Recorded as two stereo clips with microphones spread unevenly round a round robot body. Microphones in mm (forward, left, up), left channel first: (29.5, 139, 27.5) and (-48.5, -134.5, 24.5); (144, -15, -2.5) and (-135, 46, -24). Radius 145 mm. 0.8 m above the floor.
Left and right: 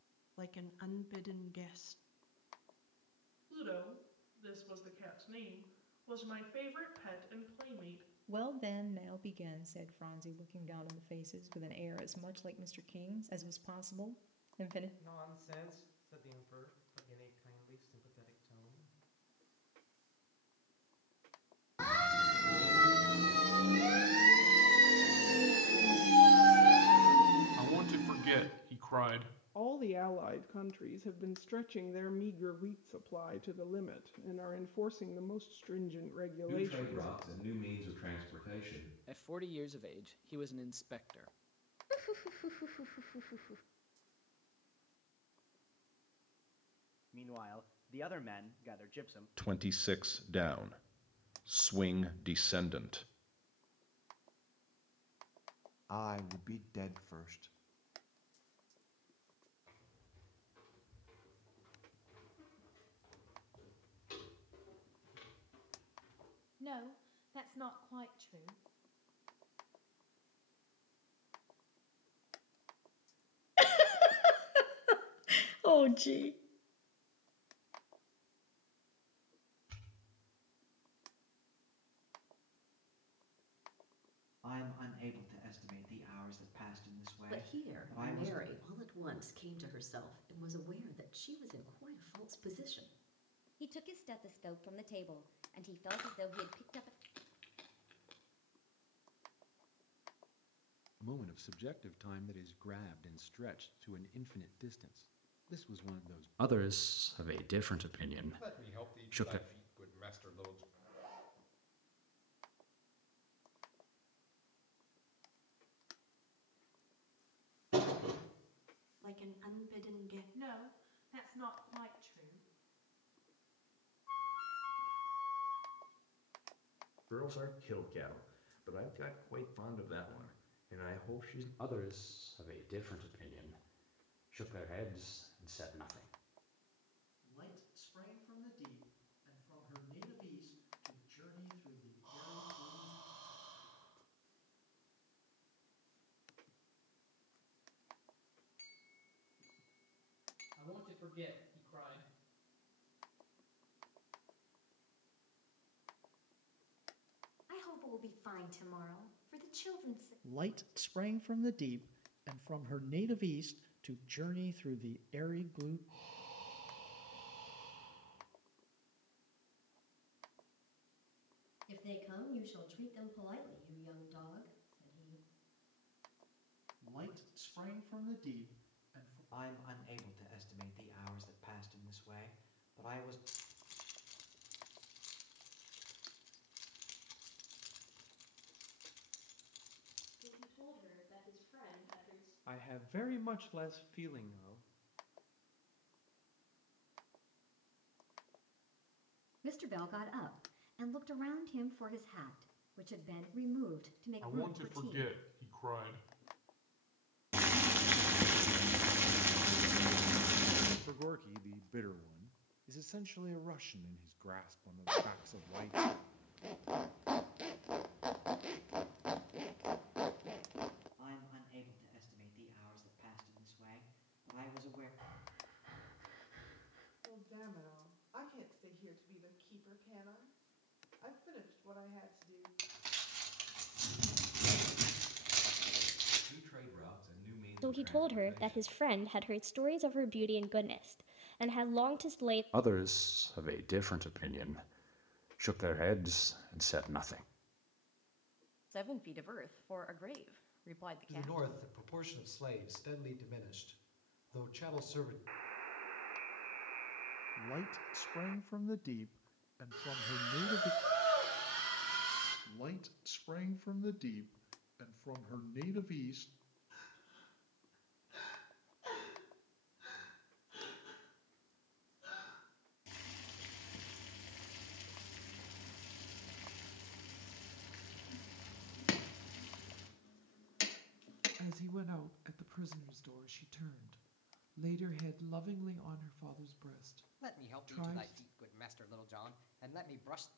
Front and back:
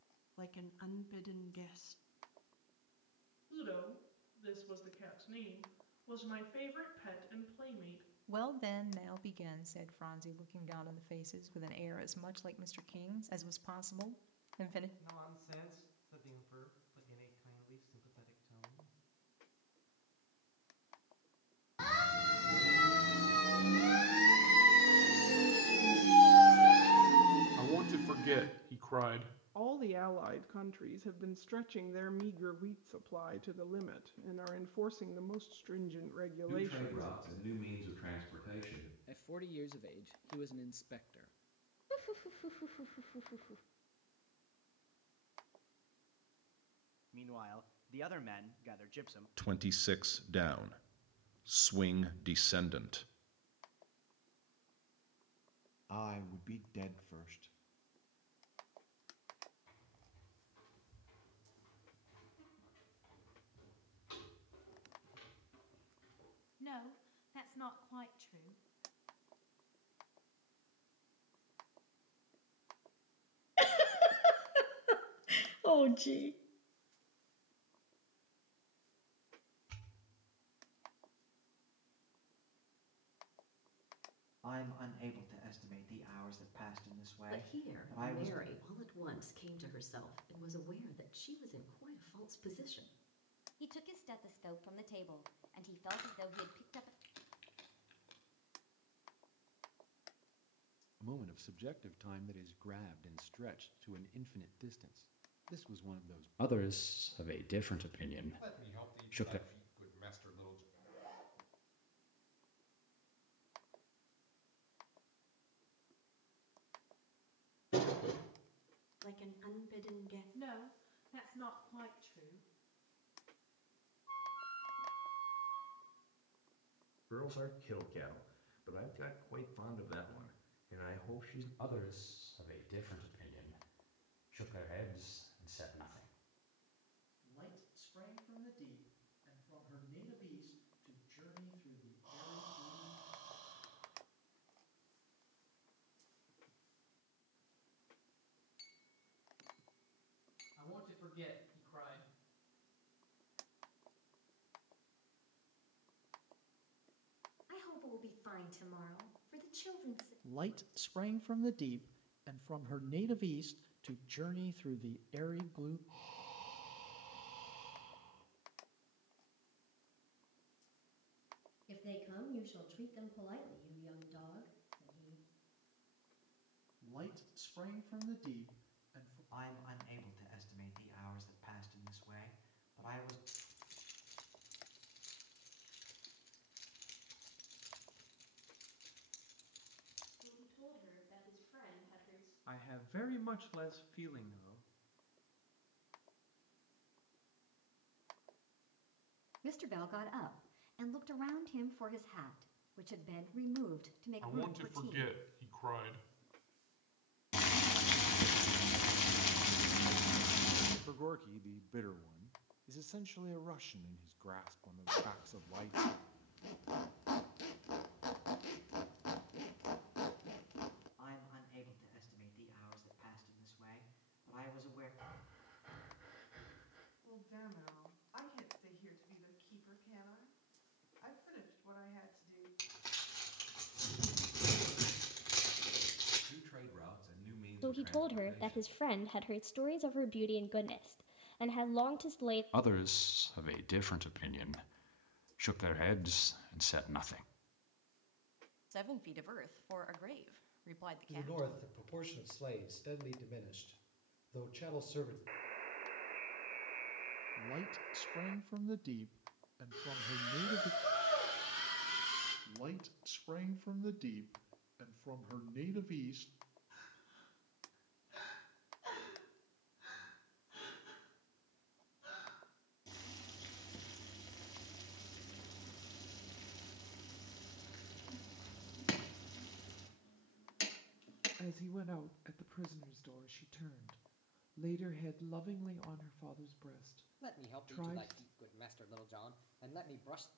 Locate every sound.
0.4 s a woman speaking: 30° left, 1.0 m
3.5 s a woman speaking: 65° right, 5.5 m
8.3 s a woman speaking: 170° right, 1.0 m
15.0 s a man speaking: 20° left, 3.5 m
21.8 s a siren: 5° right, 2.5 m; by 28.4 s 70° right, 7 m
27.6 s a man speaking: 115° right, 1.4 m
29.6 s a woman speaking: 135° left, 0.7 m
36.5 s a man speaking: 15° left, 5.5 m
39.1 s a man speaking: 20° right, 0.5 m
41.9 s laughter: 45° left, 0.8 m
47.1 s a man speaking: 155° left, 0.9 m
49.4 s a man speaking: 170° left, 0.6 m
55.9 s a man speaking: 15° left, 0.8 m
59.7 s footsteps: 25° right, 6.5 m; by 66.4 s 40° left, 4 m
66.6 s a woman speaking: 35° right, 1.3 m
73.6 s a giggle: 35° left, 0.7 m
79.7 s a pop: 155° right, 2.5 m
84.4 s a man speaking: 120° right, 4.5 m
87.3 s a woman speaking: 60° right, 2.5 m
93.6 s a woman speaking: 10° left, 1.2 m
95.9 s chewing: 10° right, 1.9 m
101.0 s a man speaking: 115° left, 0.8 m
106.4 s a man speaking: 75° right, 0.6 m
108.4 s a man speaking: 10° right, 3.5 m
110.7 s a zipper: 75° right, 4 m
117.7 s a thud: 65° right, 8.5 m
119.0 s a woman speaking: 70° right, 3 m
120.3 s a woman speaking: 85° right, 7.5 m
124.1 s a flute: 60° left, 2.0 m
127.1 s a man speaking: 30° left, 3 m
131.6 s a man speaking: 15° right, 2 m
137.2 s a man speaking: 40° left, 10 m
142.0 s breathing: 130° right, 3 m
148.6 s a clink: 10° right, 3 m
150.6 s a man speaking: 45° right, 5 m
157.5 s a woman speaking: 35° left, 3 m
160.2 s a man speaking: 145° right, 0.7 m
165.9 s breathing: 145° right, 4.5 m
171.7 s a woman speaking: 45° left, 6.5 m
176.8 s a man speaking: 115° right, 5.5 m
179.3 s a man speaking: straight ahead, 3.5 m
183.3 s keys jangling: 45° left, 1.9 m
190.2 s a woman speaking: 15° left, 9.5 m
192.5 s a man speaking: 20° left, 1.3 m
199.4 s a woman speaking: 155° right, 1.3 m
204.2 s a man speaking: 175° left, 2 m
207.3 s boiling: 25° right, 1.6 m
210.9 s a man speaking: 145° right, 0.7 m
214.9 s a zipper: 20° right, 0.9 m
221.0 s a man speaking: 40° right, 7.5 m
225.0 s breathing: 105° right, 4.5 m
227.1 s a woman speaking: 35° right, 4 m
232.6 s crumpling: 90° right, 2.5 m
236.3 s a man speaking: 135° right, 5 m
237.6 s a woman speaking: 70° right, 0.5 m
242.5 s a man speaking: 30° right, 0.6 m
248.7 s a woman speaking: 160° left, 1.2 m
251.1 s a man speaking: 50° left, 3 m
255.3 s a buzzer: 130° right, 0.7 m
257.4 s a man speaking: 145° left, 0.5 m
259.7 s a splash: 65° right, 5.5 m
262.4 s a man speaking: 120° left, 1.5 m
266.7 s crying: 5° left, 7.5 m
272.9 s boiling: 65° left, 3.5 m
278.9 s chopping: 30° left, 1.9 m
281.4 s a woman speaking: 100° right, 0.8 m
287.2 s a man speaking: 60° left, 1.4 m